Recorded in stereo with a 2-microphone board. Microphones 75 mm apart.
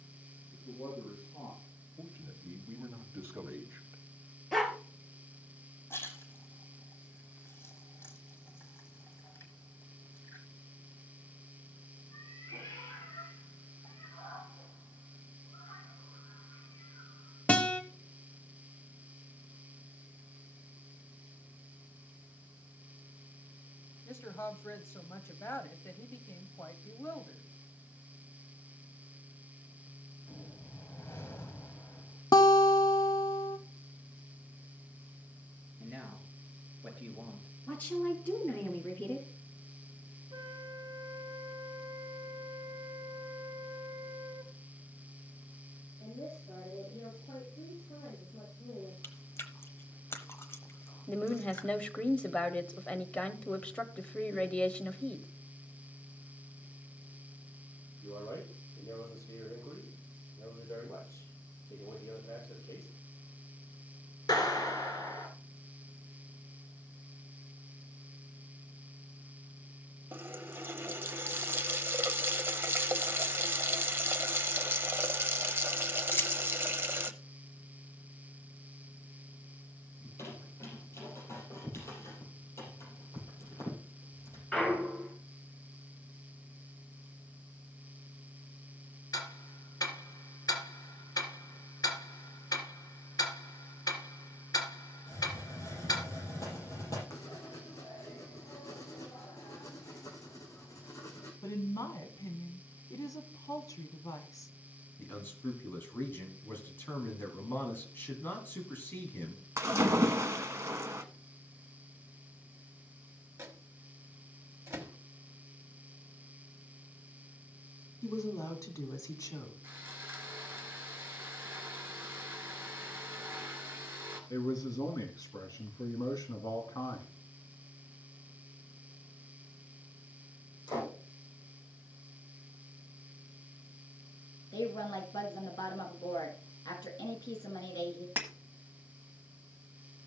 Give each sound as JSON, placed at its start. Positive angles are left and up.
{"t": 0.5, "sound": "a man speaking", "side_deg": 70, "distance_m": 6.5}
{"t": 2.0, "sound": "a man speaking", "side_deg": -35, "distance_m": 1.2}
{"t": 4.5, "sound": "a dog barking", "side_deg": 0, "distance_m": 1.9}
{"t": 5.9, "sound": "a splash", "side_deg": 35, "distance_m": 1.6}
{"t": 12.1, "sound": "a cat meowing", "side_deg": 55, "distance_m": 5.0}
{"t": 17.5, "sound": "a guitar", "side_deg": 20, "distance_m": 1.0}
{"t": 24.1, "sound": "a woman speaking", "side_deg": 35, "distance_m": 1.2}
{"t": 30.3, "sound": "a whoosh", "side_deg": 40, "distance_m": 1.4}
{"t": 32.3, "sound": "a guitar", "side_deg": 60, "distance_m": 0.6}
{"t": 35.8, "sound": "a man speaking", "side_deg": 0, "distance_m": 4.5}
{"t": 37.7, "sound": "a woman speaking", "side_deg": 20, "distance_m": 4.5}
{"t": 40.3, "sound": "a flute", "side_deg": -85, "distance_m": 1.1}
{"t": 46.0, "sound": "a woman speaking", "side_deg": 70, "distance_m": 7.0}
{"t": 49.0, "sound": "chewing", "side_deg": 35, "distance_m": 1.1}
{"t": 51.1, "sound": "a woman speaking", "side_deg": 15, "distance_m": 0.9}
{"t": 58.0, "sound": "a man speaking", "side_deg": 45, "distance_m": 7.0}
{"t": 64.3, "sound": "a clap", "side_deg": 70, "distance_m": 3.0}
{"t": 70.1, "sound": "a running tap", "side_deg": -30, "distance_m": 0.6}
{"t": 76.1, "sound": "a dropped coin", "side_deg": 30, "distance_m": 0.6}
{"t": 80.0, "sound": "a squeak", "side_deg": 40, "distance_m": 5.0}
{"t": 84.5, "sound": "a clunk", "side_deg": 5, "distance_m": 2.0}
{"t": 89.1, "sound": "ticking", "side_deg": 60, "distance_m": 2.0}
{"t": 95.1, "sound": "a hiss", "side_deg": 50, "distance_m": 7.5}
{"t": 97.1, "sound": "writing", "side_deg": 50, "distance_m": 3.0}
{"t": 101.4, "sound": "a woman speaking", "side_deg": 55, "distance_m": 1.9}
{"t": 105.0, "sound": "a man speaking", "side_deg": 30, "distance_m": 2.0}
{"t": 109.6, "sound": "a splash", "side_deg": -40, "distance_m": 0.9}
{"t": 113.4, "sound": "a microwave", "side_deg": -35, "distance_m": 1.2}
{"t": 118.0, "sound": "a woman speaking", "side_deg": 55, "distance_m": 2.0}
{"t": 119.6, "sound": "sawing", "side_deg": -25, "distance_m": 2.0}
{"t": 124.3, "sound": "a man speaking", "side_deg": 65, "distance_m": 2.5}
{"t": 130.7, "sound": "a door slam", "side_deg": 80, "distance_m": 8.5}
{"t": 134.5, "sound": "a woman speaking", "side_deg": 70, "distance_m": 3.0}
{"t": 138.2, "sound": "breaking glass", "side_deg": -25, "distance_m": 1.1}